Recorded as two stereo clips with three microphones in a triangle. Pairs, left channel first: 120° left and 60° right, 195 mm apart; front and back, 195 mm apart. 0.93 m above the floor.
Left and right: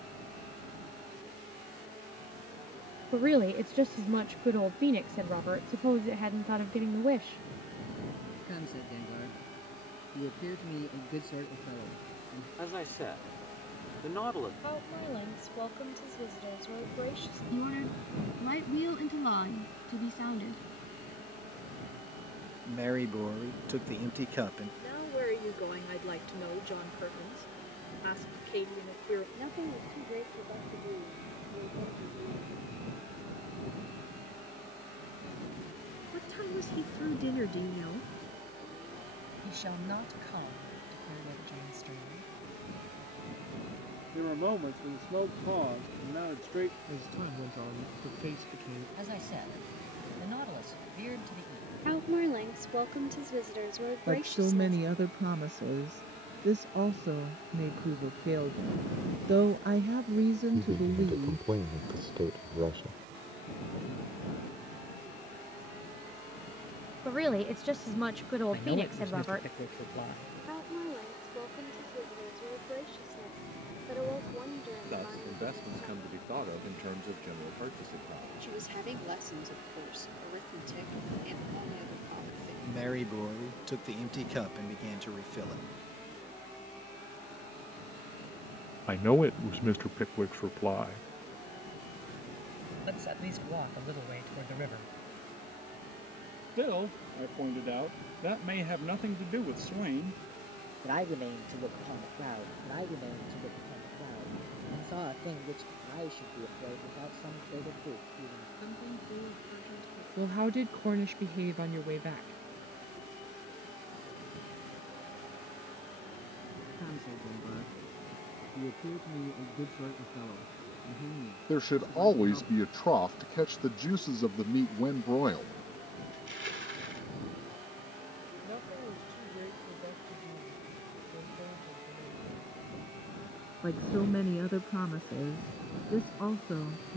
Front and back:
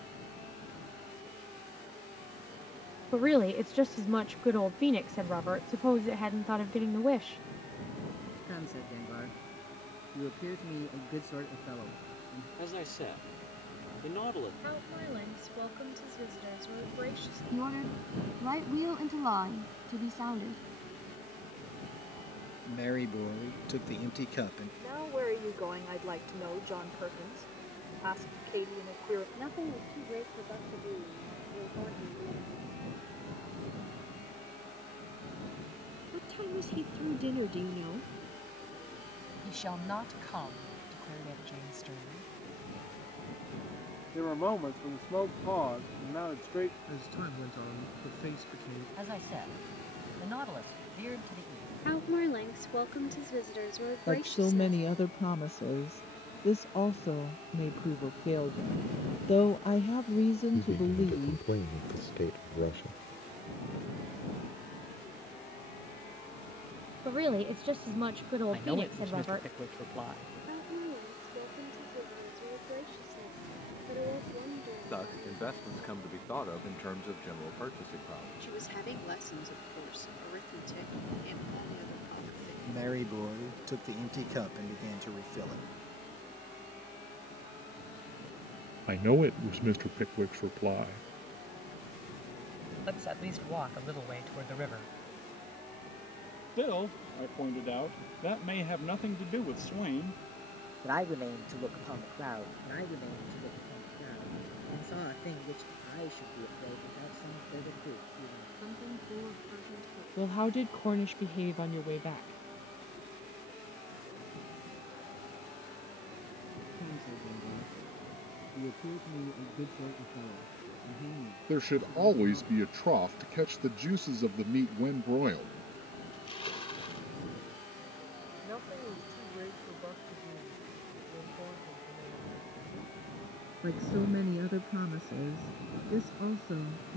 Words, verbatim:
But really, it's just as much good old Phoenix, said Robert. Suppose it hadn't thought of getting the wish. Come, said Dengar. You appear to me a good sort of fellow. And as I said, the Nautilus... Outmarlands welcomed his visitors very graciously. He ordered right wheel into line to be sounded. Mary Borley took the empty cup and... Now where are you going, I'd like to know, John Perkins? Asked Katie in a queer... Nothing is too great for Buck to do. We're going to leave. What time was he through dinner, do you know? He shall not come, declared Aunt Jane sternly. There were moments when the smoke paused and mounted straight... As time went on, her face became... As I said, the Nautilus veered to the east. Outmarlands welcomed his visitors very graciously. Like so many other promises, this also may prove a failure, though I have reason he to believe... to complain of the state of Russia. But really, it's just as much good old Phoenix, said Robert. Mister Pickwick's reply. Outmarlands welcomed his visitors very graciously, but it was wondering... Thus, investments come to be thought of in terms of general purchasing power. She was having lessons, of course, arithmetic and all the other proper things. Mary Borley took the empty cup and began to refill it. I know it, was Mister Pickwick's reply. Let's at least walk a little way toward the river. Still, I pointed out, that may have nothing to do with Swain. But I remained to look upon the crowd, and I remained to look upon the crowd, and saw a thing which I should be afraid without some further proof, even something full of urgent hope. Well, how did Cornish behave on your way back? Come, said Dengar. You appear to me a good sort of fellow, and he knew. There should always be a trough to catch the juices of the meat when broiled. Nothing was too great for Buck to do. We're going to leave. Like so many other promises, this also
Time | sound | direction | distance
3.1 | a woman speaking | 90° right | ?
8.5 | a man speaking | 75° left | ?
12.6 | a man speaking | 40° left | ?
14.6 | a woman speaking | 175° left | ?
17.5 | a woman speaking | 105° left | ?
22.7 | a man speaking | 20° left | ?
24.8 | a woman speaking | 105° left | ?
29.4 | a woman speaking | 100° right | ?
36.1 | a woman speaking | 120° left | ?
39.4 | a woman speaking | 90° right | ?
44.1 | a man speaking | 75° right | ?
46.9 | a man speaking | 10° right | ?
49.0 | a man speaking | 100° right | ?
51.9 | a woman speaking | 20° right | ?
54.1 | a woman speaking | 55° right | ?
60.5 | a man speaking | 5° left | ?
67.0 | a woman speaking | 150° right | ?
68.5 | a man speaking | 95° left | ?
70.5 | a woman speaking | 145° right | ?
74.9 | a man speaking | 80° right | ?
78.4 | a woman speaking | 15° right | ?
82.6 | a man speaking | 145° right | ?
88.9 | a man speaking | 165° right | ?
92.9 | a man speaking | 95° right | ?
96.6 | a man speaking | 40° right | ?
100.8 | a man speaking | 105° right | ?
102.7 | a man speaking | 5° left | ?
108.6 | a woman speaking | 110° left | ?
110.2 | a woman speaking | 50° right | ?
116.8 | a man speaking | 50° left | ?
121.5 | a man speaking | 175° right | ?
126.1 | crushing | 60° right | ?
128.4 | a woman speaking | 105° right | ?
133.6 | a woman speaking | 160° right | ?